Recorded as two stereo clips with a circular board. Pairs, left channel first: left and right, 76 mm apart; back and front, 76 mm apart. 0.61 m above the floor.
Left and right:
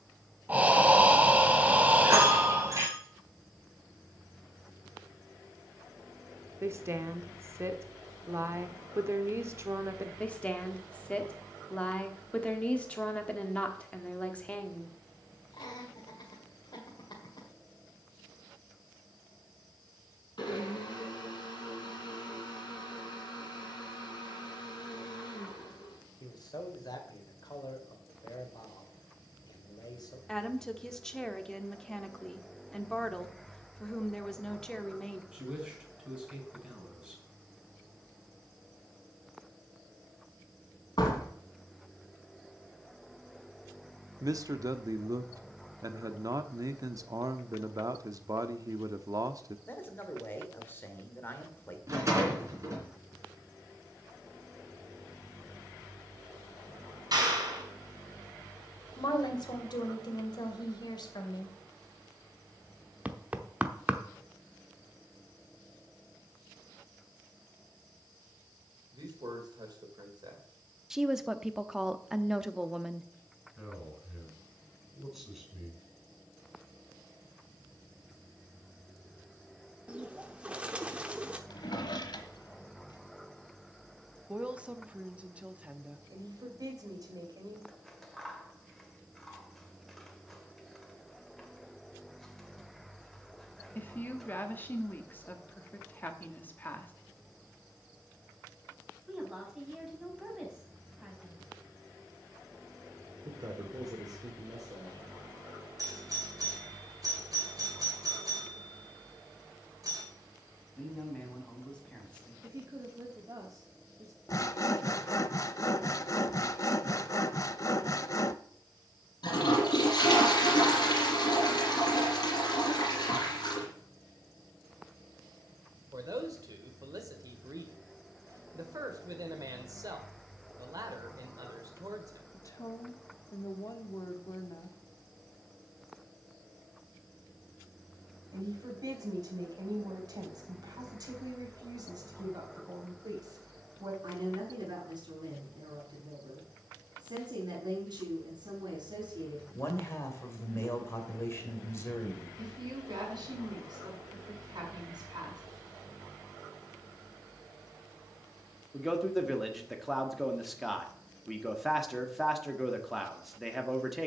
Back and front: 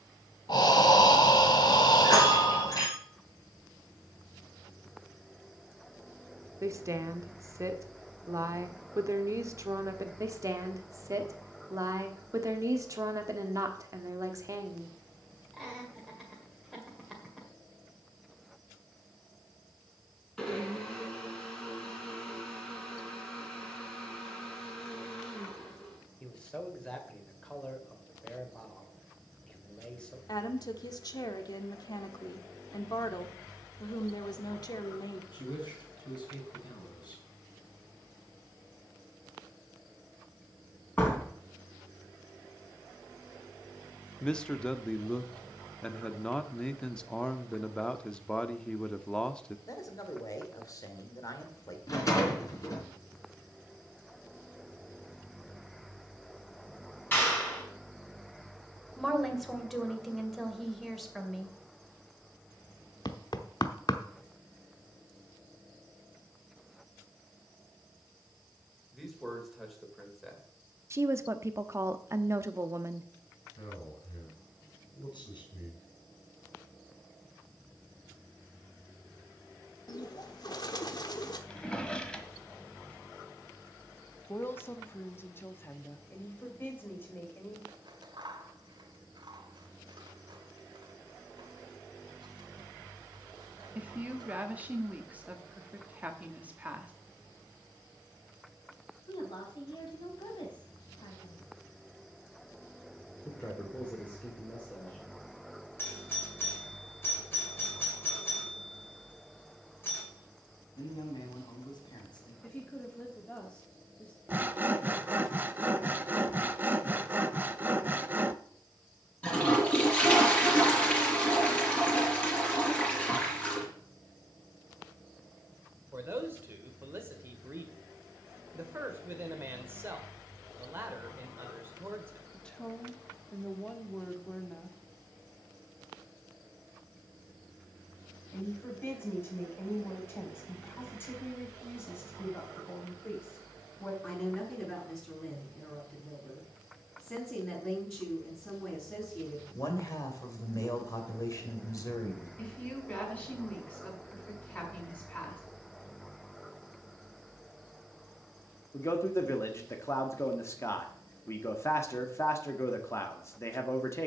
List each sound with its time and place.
0.5 s breathing: 160° right, 1.1 m
2.0 s a bell: 140° right, 4 m
6.6 s a woman speaking: 45° right, 1.1 m
10.2 s a woman speaking: 20° left, 1.5 m
15.5 s laughter: 95° left, 1.9 m
20.4 s a blender: 100° left, 4 m
26.2 s a man speaking: 100° left, 2 m
30.3 s a woman speaking: 170° left, 1.3 m
35.3 s a man speaking: 170° right, 5.5 m
41.0 s a door slam: 115° left, 3.5 m
44.2 s a man speaking: 105° right, 0.8 m
49.7 s a man speaking: 145° left, 2 m
51.9 s a rattle: 140° right, 3.5 m
57.1 s a clap: 120° right, 4.5 m
59.0 s a woman speaking: 90° left, 2 m
63.0 s knocking: 160° right, 0.9 m
68.9 s a man speaking: 90° right, 3 m
70.9 s a woman speaking: 10° right, 0.7 m
73.6 s a man speaking: 175° right, 6 m
79.9 s a bird: 165° right, 1.0 m
81.5 s a drawer: 100° left, 1.3 m
84.3 s a woman speaking: 150° right, 0.9 m
86.1 s a woman speaking: 120° right, 3 m
87.7 s scissors: 5° left, 1.6 m
93.8 s a woman speaking: 50° left, 1.4 m
99.1 s a woman speaking: 175° right, 4.5 m
103.2 s a man speaking: 110° right, 2.5 m
105.8 s a doorbell: 120° right, 4.5 m
110.8 s a man speaking: 165° left, 4 m
112.4 s a woman speaking: 110° right, 1.4 m
114.3 s sawing: 60° left, 0.5 m
119.2 s a toilet flushing: 105° left, 3 m
125.9 s a man speaking: 60° right, 1.9 m
132.3 s a woman speaking: 105° left, 1.4 m
138.3 s a woman speaking: 120° right, 4 m
144.0 s a woman speaking: 110° right, 4 m
149.5 s a man speaking: 140° left, 2.5 m
152.4 s a woman speaking: 115° right, 5 m
158.7 s a man speaking: straight behind, 1.4 m